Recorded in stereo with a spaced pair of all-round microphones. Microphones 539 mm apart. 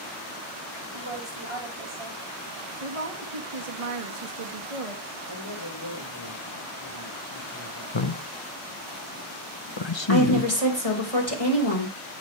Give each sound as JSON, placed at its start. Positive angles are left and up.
{"t": 0.9, "sound": "a woman speaking", "side_deg": -55, "distance_m": 8.0}
{"t": 2.8, "sound": "a woman speaking", "side_deg": -80, "distance_m": 1.9}
{"t": 5.3, "sound": "a woman speaking", "side_deg": 60, "distance_m": 4.5}
{"t": 7.9, "sound": "a man speaking", "side_deg": 50, "distance_m": 1.0}
{"t": 10.1, "sound": "a woman speaking", "side_deg": 75, "distance_m": 5.0}